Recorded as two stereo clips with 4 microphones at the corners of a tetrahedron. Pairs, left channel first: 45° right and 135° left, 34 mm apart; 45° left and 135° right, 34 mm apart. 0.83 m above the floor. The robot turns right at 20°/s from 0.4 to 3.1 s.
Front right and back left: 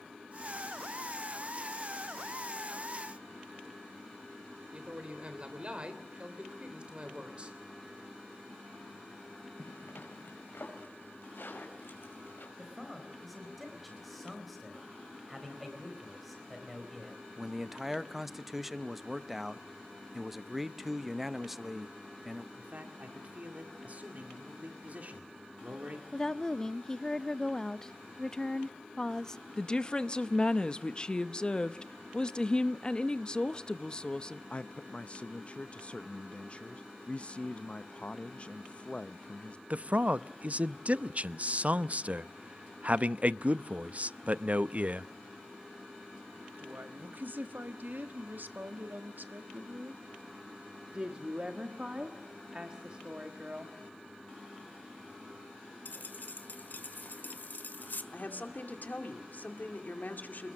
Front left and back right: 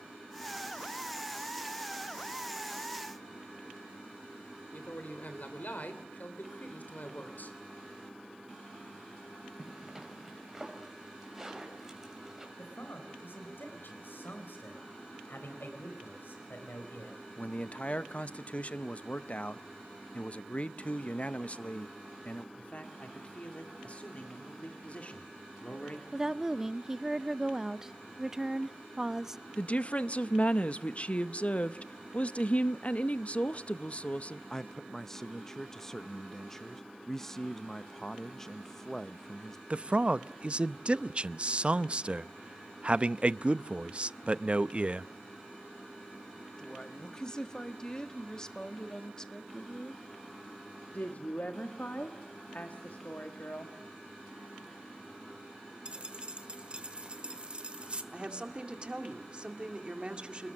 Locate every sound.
4.7 s a man speaking: 75° left, 3.5 m
9.6 s a zipper: 60° right, 5 m
12.6 s a man speaking: 45° left, 3.5 m
17.4 s a man speaking: 50° left, 0.7 m
22.5 s a man speaking: 90° left, 2 m
26.1 s a woman speaking: 80° right, 0.5 m
29.6 s a woman speaking: 10° left, 0.7 m
34.5 s a man speaking: 25° right, 0.5 m
39.7 s a man speaking: 170° left, 0.5 m
46.6 s a woman speaking: 110° left, 1.3 m
50.9 s a woman speaking: 75° left, 1.9 m
55.9 s a dropped coin: 80° right, 1.6 m
58.1 s a woman speaking: 80° right, 2 m